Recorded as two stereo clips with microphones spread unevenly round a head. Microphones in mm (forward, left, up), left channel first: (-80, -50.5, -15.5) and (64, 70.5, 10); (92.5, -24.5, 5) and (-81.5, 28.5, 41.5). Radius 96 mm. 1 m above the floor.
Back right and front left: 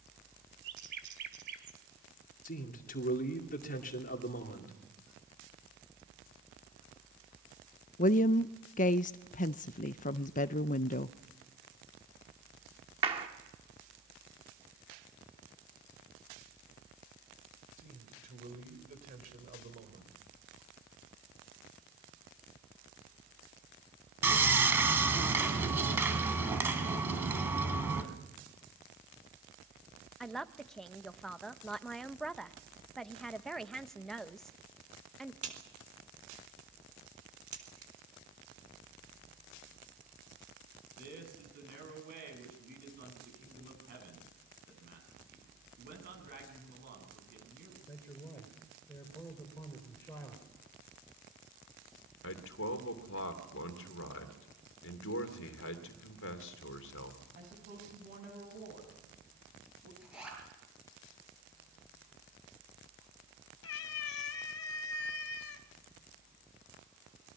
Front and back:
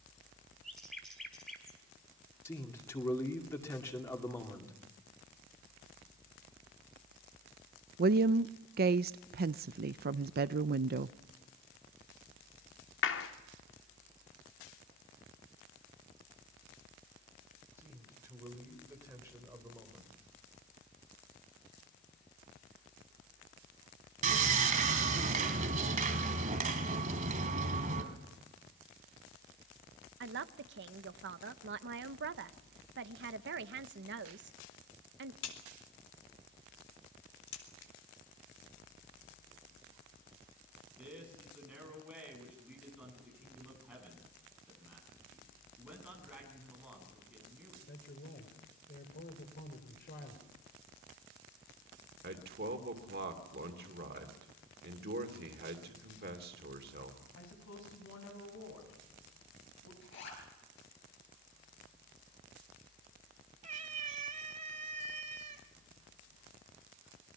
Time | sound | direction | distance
0.6 | a bird | 75° left | 3 m
2.5 | a man speaking | 90° right | 2.5 m
8.0 | a woman speaking | 165° right | 0.5 m
13.0 | a clap | 25° right | 2 m
17.8 | a man speaking | 85° left | 4.5 m
24.2 | sawing | 115° left | 3 m
30.2 | a man speaking | 140° left | 0.9 m
35.4 | a crack | 15° right | 4 m
41.0 | a man speaking | 80° left | 9 m
47.9 | a man speaking | 60° right | 3.5 m
52.2 | a man speaking | 155° right | 2.5 m
57.4 | a woman speaking | 10° right | 10 m
60.0 | a zipper | 45° right | 9 m
63.6 | a cat meowing | 150° right | 1.7 m